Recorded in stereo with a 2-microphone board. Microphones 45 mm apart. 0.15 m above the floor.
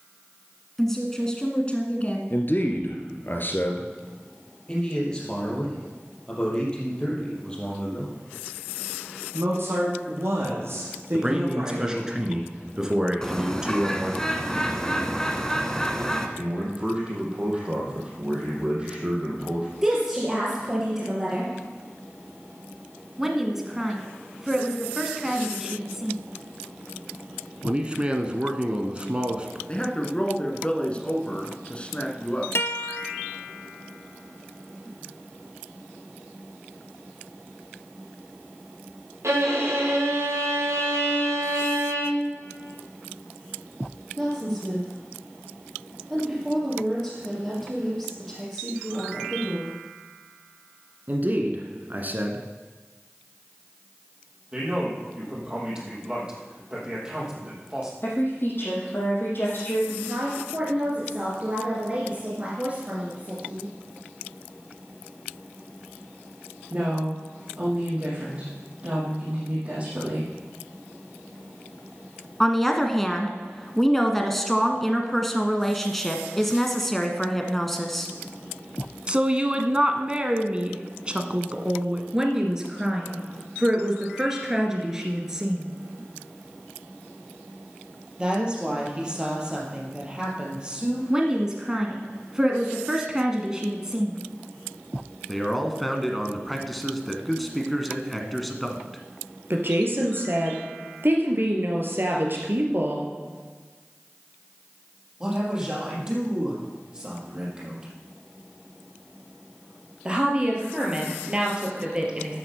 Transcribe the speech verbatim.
And Sir Tristram returned again. Indeed, I said. India is far away. About eighteen thirty was long ago. Mozart was. The brain needs special training before it can do two or more. He went first to the post office, where he registered and posted. This, she asked, pointing to the letter. Wendy was crying, for it was the first tragedy she had seen. When each man is working on the smallest, they have to roll their bellies over to snap you up. Smith. And before the words had left her lips, the taxi drew out at the door. Indeed, I said. They know, you can call me to be blunt, that the accounts have been false. Every feature for every gesture is not as important as itself. Do I let a lady take my horse from me, said he. No, only indifferent. Dalvin continued desperately. On the other hand, we know that a strong interpersonal relationship is necessary for hypnosis. So you would not marry me, chuckled the old witch. Wendy was crying, for it was the first tragedy she had seen. That is why he saw something that happened soon. Wendy was crying, for it was the first tragedy she had seen. They are all founded on the practices that good speakers and actors adopt. But Jason said, they can be no savage people. Whatever shall I do, sobbed Redcoat. The hobby of Herman now took the bit in his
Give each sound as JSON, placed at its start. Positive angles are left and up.
{"t": 0.8, "sound": "a woman speaking", "side_deg": 5, "distance_m": 1.6}
{"t": 2.3, "sound": "a man speaking", "side_deg": 45, "distance_m": 2.0}
{"t": 4.7, "sound": "a man speaking", "side_deg": 20, "distance_m": 4.5}
{"t": 9.3, "sound": "a man speaking", "side_deg": -60, "distance_m": 6.0}
{"t": 11.1, "sound": "a man speaking", "side_deg": -15, "distance_m": 2.0}
{"t": 13.2, "sound": "a bird", "side_deg": 15, "distance_m": 1.3}
{"t": 16.4, "sound": "a man speaking", "side_deg": -25, "distance_m": 4.0}
{"t": 19.8, "sound": "a woman speaking", "side_deg": -10, "distance_m": 3.5}
{"t": 23.2, "sound": "a woman speaking", "side_deg": -5, "distance_m": 1.6}
{"t": 27.6, "sound": "a man speaking", "side_deg": -25, "distance_m": 1.4}
{"t": 29.7, "sound": "a man speaking", "side_deg": 25, "distance_m": 1.9}
{"t": 32.5, "sound": "a guitar", "side_deg": 70, "distance_m": 0.9}
{"t": 39.2, "sound": "a violin", "side_deg": -80, "distance_m": 6.5}
{"t": 44.2, "sound": "a woman speaking", "side_deg": -15, "distance_m": 3.5}
{"t": 51.1, "sound": "a man speaking", "side_deg": -40, "distance_m": 1.7}
{"t": 54.5, "sound": "a man speaking", "side_deg": -20, "distance_m": 4.5}
{"t": 58.0, "sound": "a woman speaking", "side_deg": 50, "distance_m": 5.5}
{"t": 60.1, "sound": "a woman speaking", "side_deg": -25, "distance_m": 2.5}
{"t": 66.7, "sound": "a woman speaking", "side_deg": -30, "distance_m": 5.5}
{"t": 72.4, "sound": "a woman speaking", "side_deg": 5, "distance_m": 1.2}
{"t": 79.1, "sound": "a woman speaking", "side_deg": -20, "distance_m": 1.2}
{"t": 82.1, "sound": "a woman speaking", "side_deg": -15, "distance_m": 2.0}
{"t": 88.2, "sound": "a woman speaking", "side_deg": -20, "distance_m": 3.5}
{"t": 91.1, "sound": "a woman speaking", "side_deg": -15, "distance_m": 1.2}
{"t": 95.3, "sound": "a man speaking", "side_deg": 5, "distance_m": 1.6}
{"t": 99.5, "sound": "a woman speaking", "side_deg": -50, "distance_m": 3.0}
{"t": 105.2, "sound": "a man speaking", "side_deg": -20, "distance_m": 4.5}
{"t": 110.0, "sound": "a woman speaking", "side_deg": -25, "distance_m": 4.0}